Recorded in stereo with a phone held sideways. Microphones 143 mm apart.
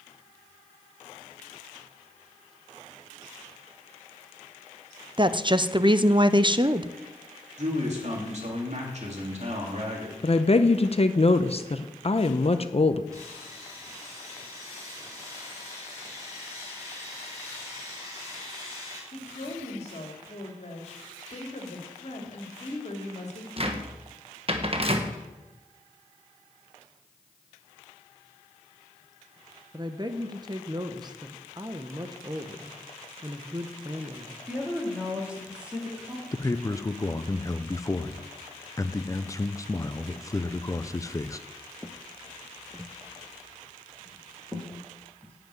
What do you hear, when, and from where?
5.2 s a woman speaking: 35° right (ahead or behind), 0.6 m
7.6 s a man speaking: 50° right (ahead or behind), 3 m
10.2 s a woman speaking: 45° left (ahead or behind), 0.7 m
13.1 s sawing: 25° right (ahead or behind), 5.5 m
19.1 s a woman speaking: 50° left (ahead or behind), 2.5 m
23.6 s a cupboard door: 40° right (ahead or behind), 1.3 m
29.7 s a woman speaking: 30° right (ahead or behind), 0.8 m
34.5 s a woman speaking: 5° right (ahead or behind), 3 m
36.3 s a man speaking: 20° left (ahead or behind), 0.5 m
41.8 s footsteps: 10° left (ahead or behind), 1.3 m; by 45.3 s 20° right (ahead or behind), 4.5 m